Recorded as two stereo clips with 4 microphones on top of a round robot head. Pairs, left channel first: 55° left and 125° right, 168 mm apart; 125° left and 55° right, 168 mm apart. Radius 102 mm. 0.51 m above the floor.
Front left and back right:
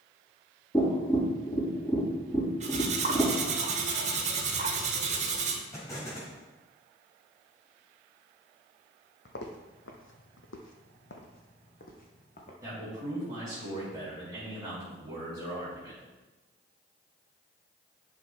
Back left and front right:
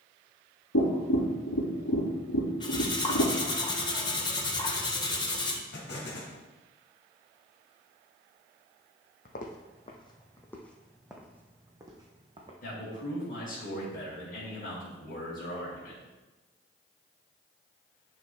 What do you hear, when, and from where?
0.7 s tapping: 135° left, 4 m
2.6 s cutlery clinking: 170° right, 1.2 m
5.7 s an explosion: 125° left, 2.5 m
9.2 s footsteps: 85° left, 1.3 m; by 12.5 s 10° left, 1.9 m
12.6 s a man speaking: 165° left, 3 m